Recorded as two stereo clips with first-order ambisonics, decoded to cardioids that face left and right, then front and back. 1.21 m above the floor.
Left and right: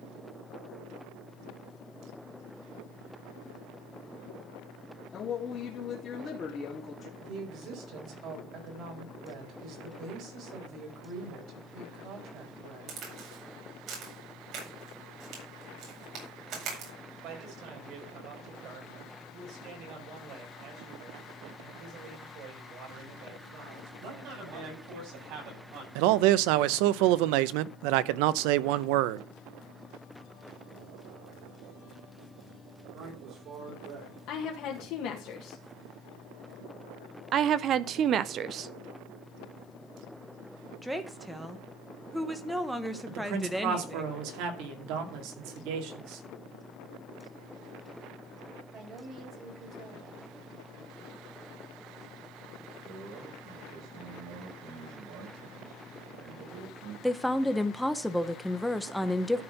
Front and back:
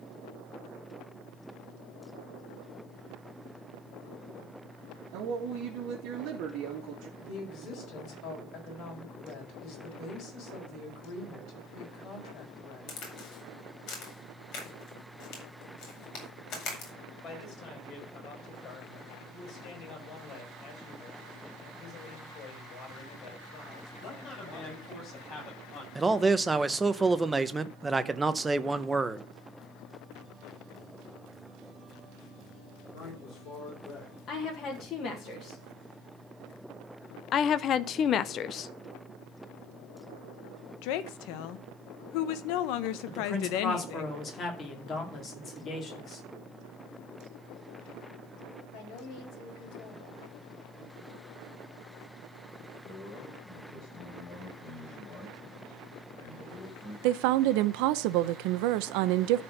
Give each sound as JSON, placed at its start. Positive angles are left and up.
{"t": 5.1, "sound": "a woman speaking", "azimuth_deg": 150, "distance_m": 2.0}
{"t": 7.2, "sound": "a woman speaking", "azimuth_deg": -45, "distance_m": 4.5}
{"t": 12.9, "sound": "a crack", "azimuth_deg": -40, "distance_m": 5.0}
{"t": 17.2, "sound": "a man speaking", "azimuth_deg": -45, "distance_m": 6.0}
{"t": 24.0, "sound": "a man speaking", "azimuth_deg": -50, "distance_m": 7.0}
{"t": 25.9, "sound": "a man speaking", "azimuth_deg": -100, "distance_m": 0.6}
{"t": 32.9, "sound": "a man speaking", "azimuth_deg": -50, "distance_m": 5.5}
{"t": 34.3, "sound": "a woman speaking", "azimuth_deg": 55, "distance_m": 1.7}
{"t": 37.3, "sound": "a woman speaking", "azimuth_deg": -45, "distance_m": 0.6}
{"t": 40.8, "sound": "a woman speaking", "azimuth_deg": -5, "distance_m": 1.0}
{"t": 43.1, "sound": "a man speaking", "azimuth_deg": -65, "distance_m": 2.5}
{"t": 48.7, "sound": "a woman speaking", "azimuth_deg": -30, "distance_m": 3.5}
{"t": 52.8, "sound": "a man speaking", "azimuth_deg": -60, "distance_m": 4.5}
{"t": 57.0, "sound": "a woman speaking", "azimuth_deg": 180, "distance_m": 0.7}